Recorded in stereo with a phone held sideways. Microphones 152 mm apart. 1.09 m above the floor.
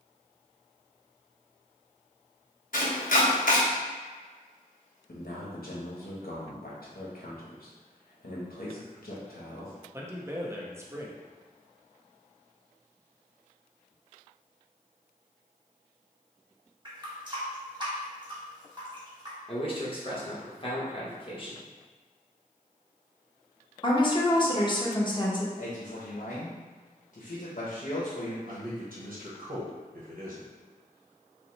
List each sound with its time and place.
2.7 s chopping: 65° left (ahead or behind), 0.9 m
5.1 s a man speaking: 80° left, 1.1 m
9.9 s a man speaking: 20° right (ahead or behind), 0.7 m
16.9 s a running tap: 30° right (ahead or behind), 1.2 m
19.5 s a man speaking: 35° left (ahead or behind), 1.2 m
23.8 s a woman speaking: 30° left (ahead or behind), 0.8 m
25.6 s a man speaking: 65° left (ahead or behind), 0.9 m
28.5 s a man speaking: 70° right (ahead or behind), 1.0 m